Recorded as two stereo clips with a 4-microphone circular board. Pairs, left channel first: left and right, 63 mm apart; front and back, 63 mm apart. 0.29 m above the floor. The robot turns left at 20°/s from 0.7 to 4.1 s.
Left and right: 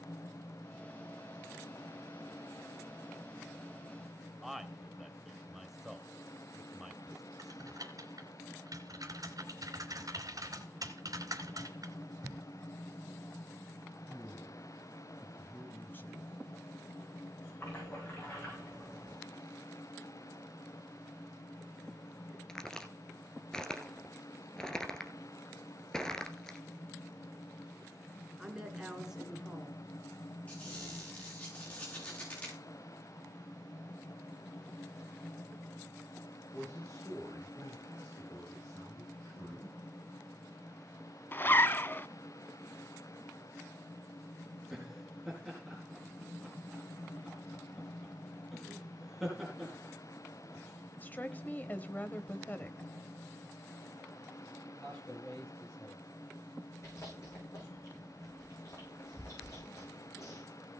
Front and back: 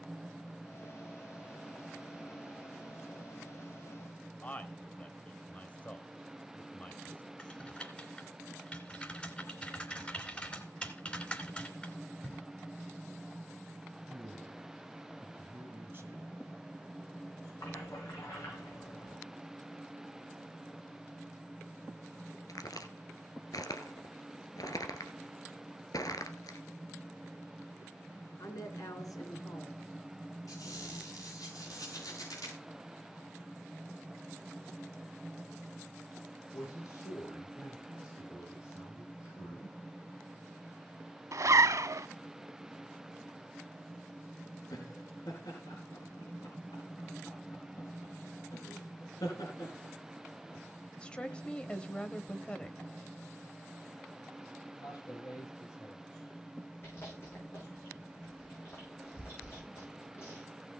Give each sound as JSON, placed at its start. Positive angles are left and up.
{"t": 4.4, "sound": "a man speaking", "azimuth_deg": -5, "distance_m": 1.3}
{"t": 7.4, "sound": "typing on a keyboard", "azimuth_deg": -70, "distance_m": 3.0}
{"t": 14.1, "sound": "a man speaking", "azimuth_deg": 135, "distance_m": 1.8}
{"t": 17.6, "sound": "a splash", "azimuth_deg": 35, "distance_m": 7.5}
{"t": 22.5, "sound": "a crack", "azimuth_deg": 10, "distance_m": 1.6}
{"t": 28.4, "sound": "a woman speaking", "azimuth_deg": -10, "distance_m": 4.0}
{"t": 30.5, "sound": "a squeak", "azimuth_deg": 25, "distance_m": 6.5}
{"t": 36.5, "sound": "a man speaking", "azimuth_deg": 40, "distance_m": 8.5}
{"t": 41.3, "sound": "a zipper", "azimuth_deg": 145, "distance_m": 0.5}
{"t": 44.7, "sound": "laughter", "azimuth_deg": 0, "distance_m": 4.0}
{"t": 51.0, "sound": "a woman speaking", "azimuth_deg": 60, "distance_m": 1.1}
{"t": 54.6, "sound": "a man speaking", "azimuth_deg": 35, "distance_m": 6.5}
{"t": 56.8, "sound": "chewing", "azimuth_deg": 50, "distance_m": 7.0}